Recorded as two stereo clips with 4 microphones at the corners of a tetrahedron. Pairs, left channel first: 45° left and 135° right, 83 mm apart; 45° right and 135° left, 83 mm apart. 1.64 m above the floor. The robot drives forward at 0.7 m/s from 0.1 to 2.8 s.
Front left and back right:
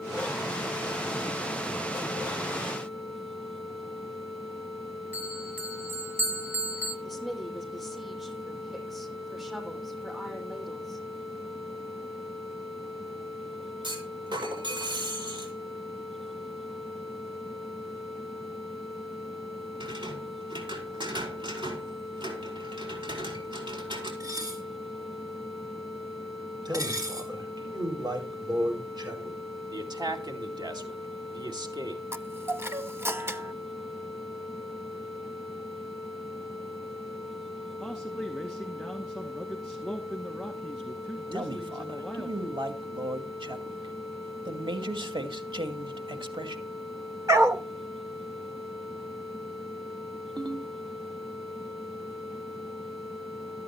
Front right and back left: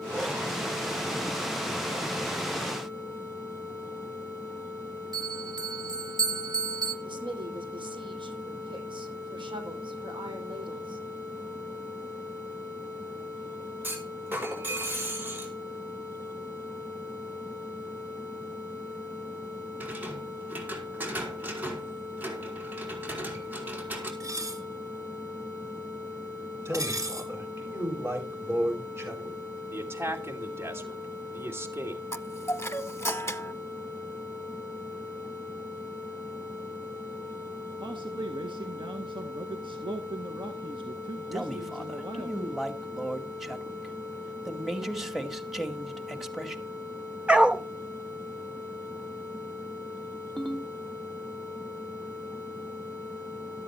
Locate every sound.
5.1 s a bell: 160° left, 2 m
7.0 s a woman speaking: 140° left, 6 m
13.8 s a clunk: 160° right, 5 m
19.8 s a rattle: 155° right, 4.5 m
24.2 s dishes clattering: 175° right, 3.5 m
26.6 s a man speaking: 165° right, 8.5 m
29.7 s a man speaking: 165° right, 2.5 m
32.1 s a chime: 90° right, 0.8 m
37.8 s a man speaking: 135° left, 1.9 m
41.3 s a man speaking: 135° right, 2.5 m
47.3 s a dog barking: 155° right, 1.5 m
50.4 s a ringtone: 125° right, 0.8 m